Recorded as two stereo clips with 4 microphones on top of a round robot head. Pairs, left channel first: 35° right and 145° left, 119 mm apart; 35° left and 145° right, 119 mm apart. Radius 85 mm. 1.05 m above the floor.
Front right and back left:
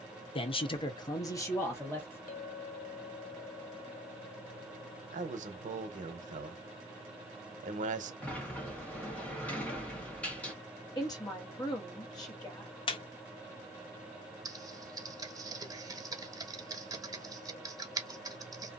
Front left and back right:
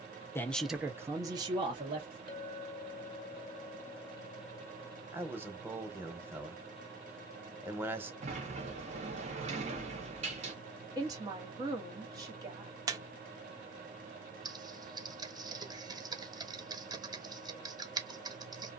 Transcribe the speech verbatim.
Then she took her clumsy shoe off and left. I was a bold young fella. And when I... S Into my room, she gasped.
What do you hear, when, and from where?
0.3 s a man speaking: 30° right, 0.6 m; by 2.2 s 105° right, 1.6 m
2.3 s a clink: 20° right, 1.2 m
5.1 s a man speaking: 140° left, 0.7 m
8.2 s a sliding door: 110° right, 1.3 m
10.9 s a woman speaking: 90° right, 2 m
12.9 s a squeak: 85° right, 0.5 m
14.4 s typing on a keyboard: 175° right, 0.9 m